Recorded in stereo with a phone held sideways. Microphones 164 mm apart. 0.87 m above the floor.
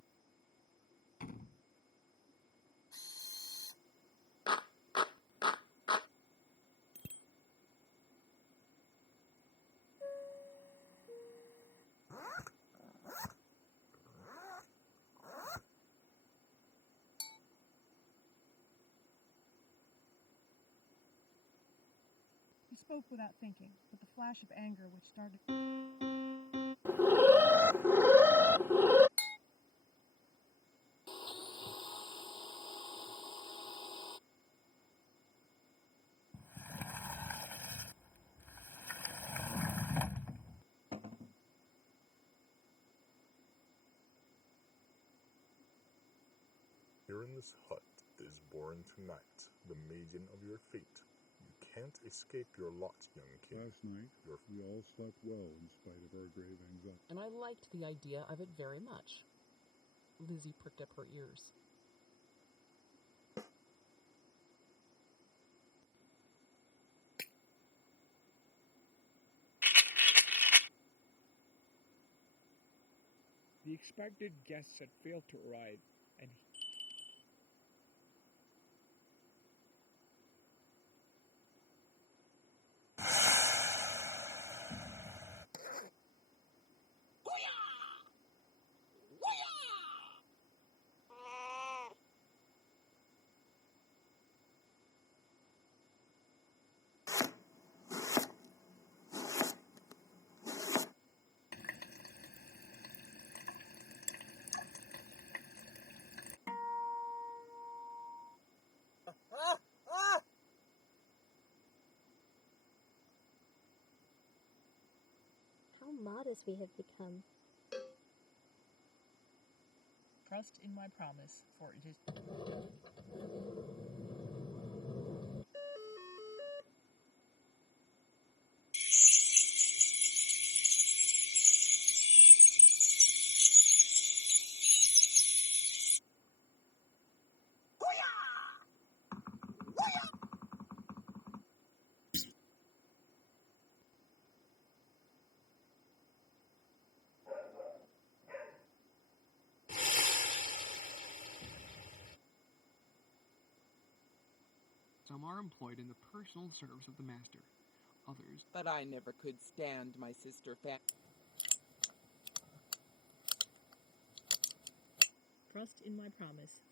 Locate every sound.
1.2 s a door slam: 60° left (ahead or behind)
2.9 s a drill: 25° left (ahead or behind)
4.5 s a clap: 30° left (ahead or behind)
7.0 s a bicycle bell: 35° left (ahead or behind)
10.0 s a chime: 15° left (ahead or behind)
12.1 s a zipper: 15° left (ahead or behind)
17.2 s a bell: 30° left (ahead or behind)
22.7 s a woman speaking: 75° left (ahead or behind)
25.5 s a piano: 40° right (ahead or behind)
26.9 s an alarm: 15° right (ahead or behind)
29.2 s a bell: 10° left (ahead or behind)
31.1 s a blender: 30° left (ahead or behind)
36.3 s a sliding door: 10° left (ahead or behind)
40.9 s a cupboard door: 35° right (ahead or behind)
47.1 s a man speaking: 15° right (ahead or behind)
53.5 s a man speaking: 70° left (ahead or behind)
57.1 s a woman speaking: 30° right (ahead or behind)
63.4 s a snare drum: 20° right (ahead or behind)
67.2 s breaking glass: 65° left (ahead or behind)
69.6 s a rattle: 10° right (ahead or behind)
73.6 s a man speaking: 55° left (ahead or behind)
76.5 s a bell: 60° left (ahead or behind)
83.0 s breathing: 15° right (ahead or behind)
85.5 s a zipper: 60° left (ahead or behind)
87.2 s a shout: 40° right (ahead or behind)
91.1 s a cat meowing: 5° right (ahead or behind)
97.1 s chopping: 20° left (ahead or behind)
101.5 s a running tap: 85° left
106.5 s a guitar: 15° right (ahead or behind)
109.1 s a scream: 25° left (ahead or behind)
115.7 s a woman speaking: 35° left (ahead or behind)
117.7 s a cowbell: centre (ahead or behind)
120.3 s a woman speaking: 70° left (ahead or behind)
122.1 s a sliding door: 30° left (ahead or behind)
125.5 s a doorbell: 20° right (ahead or behind)
128.7 s a drill: 35° left (ahead or behind)
137.8 s a shout: 20° left (ahead or behind)
139.1 s knocking: 20° left (ahead or behind)
142.1 s a clunk: 65° left (ahead or behind)
147.3 s a shout: 10° right (ahead or behind)
149.7 s breathing: 55° left (ahead or behind)
155.1 s a man speaking: 10° left (ahead or behind)
158.5 s a woman speaking: 35° left (ahead or behind)
160.9 s crushing: 30° right (ahead or behind)
165.5 s a woman speaking: 50° left (ahead or behind)